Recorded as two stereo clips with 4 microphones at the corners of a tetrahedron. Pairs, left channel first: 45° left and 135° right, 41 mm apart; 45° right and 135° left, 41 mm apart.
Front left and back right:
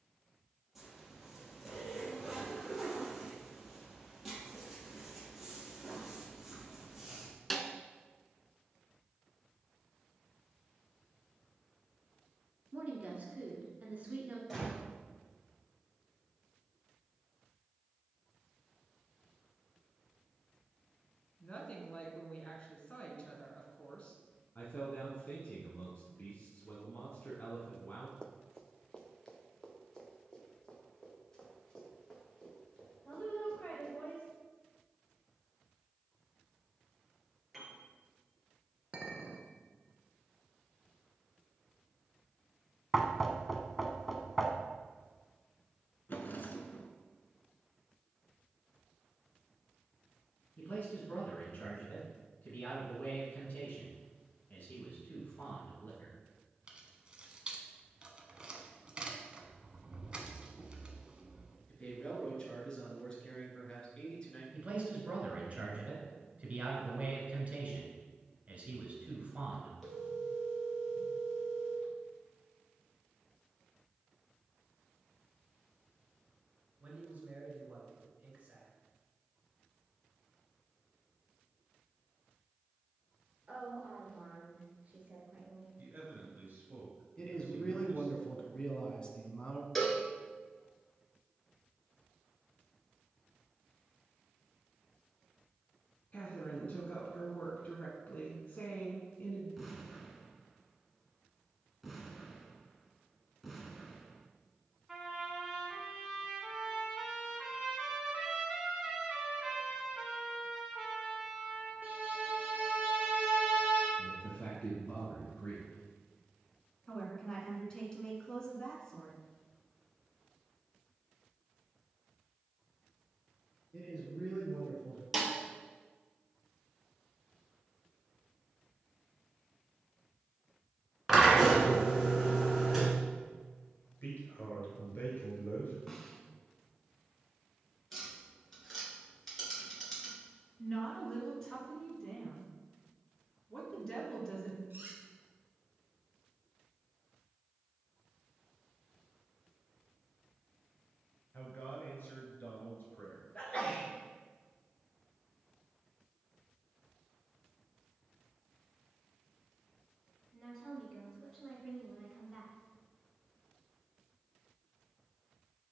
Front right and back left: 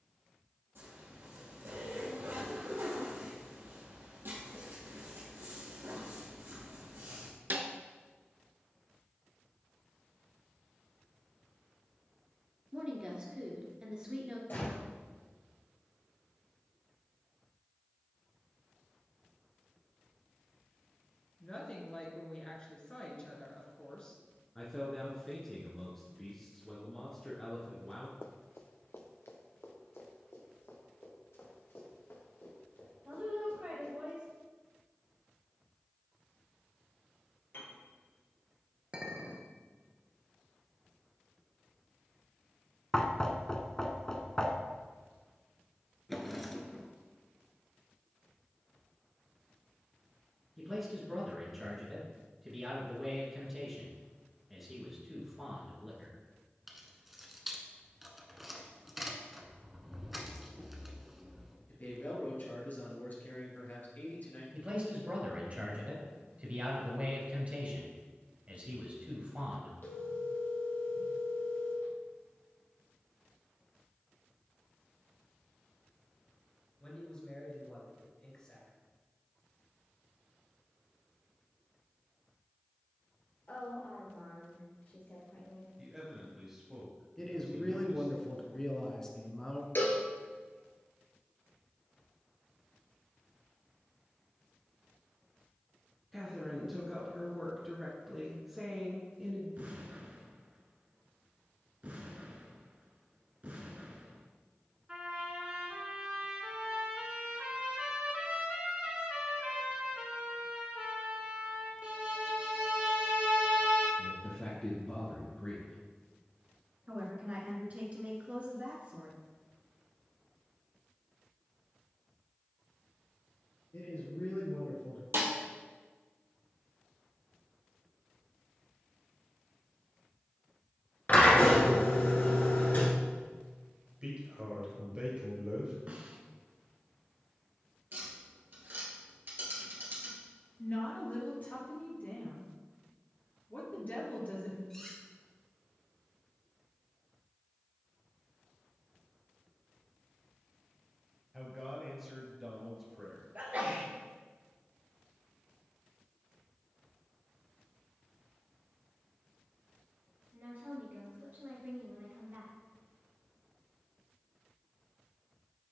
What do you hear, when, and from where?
0.8 s a zipper: 140° left, 3 m
7.5 s a snare drum: 130° left, 0.7 m
12.7 s a woman speaking: 165° right, 1.7 m
14.5 s a gunshot: 40° right, 3 m
21.4 s a woman speaking: 5° left, 1.5 m
24.6 s a man speaking: 30° left, 1.2 m
28.2 s running footsteps: 20° right, 0.5 m; by 33.9 s 30° right, 4.5 m
33.0 s a woman speaking: 85° left, 3 m
37.5 s a piano: 45° right, 1.8 m
38.9 s a clink: 175° right, 1.1 m
42.9 s knocking: 40° right, 0.7 m
46.1 s a drawer: 40° left, 0.7 m
50.6 s a man speaking: 50° left, 1.7 m
56.7 s keys jangling: 145° right, 0.9 m
61.7 s a man speaking: 15° right, 2.5 m
64.5 s a man speaking: straight behind, 2.5 m
69.8 s a phone ringing: 40° right, 3 m
76.8 s a man speaking: 105° right, 2.5 m
83.5 s a woman speaking: 85° right, 2.5 m
85.8 s a man speaking: 145° right, 1.9 m
87.2 s a man speaking: 15° left, 1.2 m
89.8 s a cowbell: 35° right, 1.2 m
96.1 s a woman speaking: 55° left, 1.3 m
99.6 s an explosion: 135° left, 1.1 m
104.9 s a trumpet: 145° left, 1.4 m
111.8 s a violin: 175° right, 1.7 m
114.0 s a man speaking: straight ahead, 1.7 m
116.9 s a woman speaking: 105° left, 1.3 m
123.7 s a man speaking: 50° right, 2.5 m
125.1 s a snare drum: 145° left, 1.5 m
131.1 s a drill: 55° right, 2 m
134.0 s a man speaking: 80° left, 2.5 m
135.9 s a snare drum: 115° left, 0.9 m
137.9 s tapping: 125° left, 2.5 m
140.6 s a woman speaking: 25° right, 2.5 m
144.7 s cutlery clinking: 120° right, 1.5 m
151.3 s a man speaking: 50° left, 2 m
153.3 s a sneeze: 100° left, 2 m
160.3 s a woman speaking: 130° left, 2.5 m